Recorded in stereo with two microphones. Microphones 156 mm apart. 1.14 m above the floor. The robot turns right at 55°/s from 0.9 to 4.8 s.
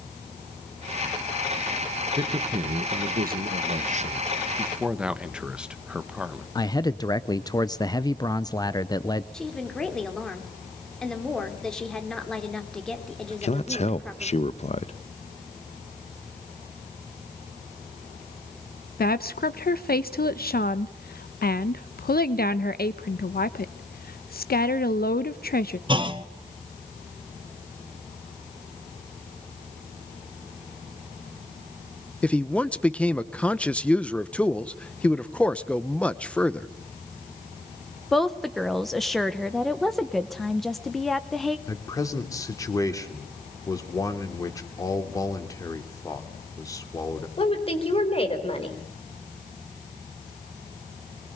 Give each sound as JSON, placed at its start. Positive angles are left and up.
{"t": 2.1, "sound": "a man speaking", "azimuth_deg": -155, "distance_m": 1.4}
{"t": 6.5, "sound": "a man speaking", "side_deg": 25, "distance_m": 0.6}
{"t": 9.3, "sound": "a woman speaking", "side_deg": 5, "distance_m": 3.5}
{"t": 13.3, "sound": "a man speaking", "side_deg": 45, "distance_m": 0.8}
{"t": 19.0, "sound": "a woman speaking", "side_deg": 70, "distance_m": 0.9}
{"t": 25.9, "sound": "a clunk", "side_deg": -30, "distance_m": 1.2}
{"t": 32.2, "sound": "a man speaking", "side_deg": 10, "distance_m": 0.9}
{"t": 38.1, "sound": "a woman speaking", "side_deg": 0, "distance_m": 1.0}
{"t": 41.7, "sound": "a man speaking", "side_deg": 20, "distance_m": 2.5}
{"t": 47.4, "sound": "a woman speaking", "side_deg": 35, "distance_m": 4.0}